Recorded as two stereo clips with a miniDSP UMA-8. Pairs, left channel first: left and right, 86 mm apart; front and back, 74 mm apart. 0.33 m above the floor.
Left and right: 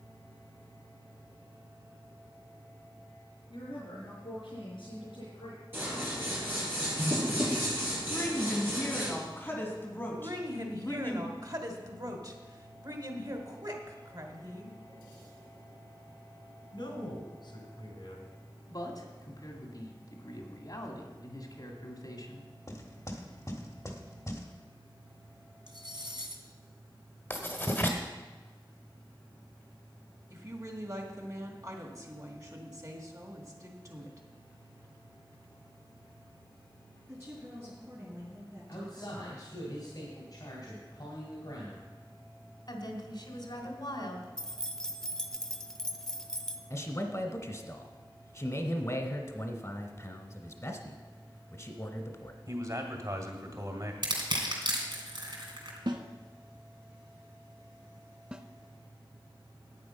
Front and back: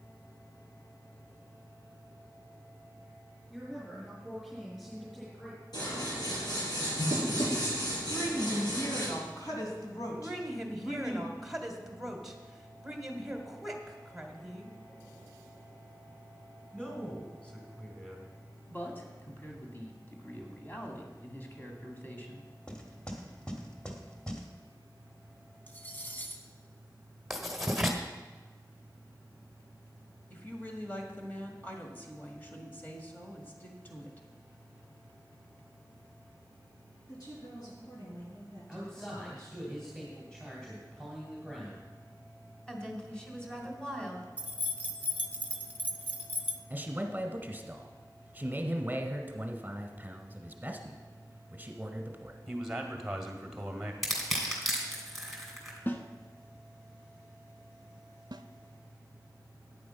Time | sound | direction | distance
3.5 | a woman speaking | 85° left | 5.5 m
5.7 | scissors | 25° right | 5.5 m
8.1 | a woman speaking | 30° left | 3 m
10.2 | a woman speaking | 95° right | 1.8 m
16.7 | a man speaking | 80° left | 3 m
18.7 | a man speaking | 60° left | 1.9 m
22.7 | knocking | 70° left | 1.4 m
25.7 | cutlery clinking | 65° right | 1.3 m
27.3 | writing | 100° left | 1.5 m
30.3 | a woman speaking | 55° right | 1.8 m
37.1 | a woman speaking | 30° right | 4.5 m
38.7 | a man speaking | 80° left | 2 m
42.7 | a woman speaking | 80° left | 2.5 m
44.4 | keys jangling | 165° left | 0.7 m
46.7 | a man speaking | 130° left | 1.2 m
52.5 | a man speaking | 100° right | 1.9 m
54.0 | crushing | 90° right | 3 m
55.9 | a snare drum | 65° right | 1.1 m
58.3 | a snare drum | 165° right | 0.6 m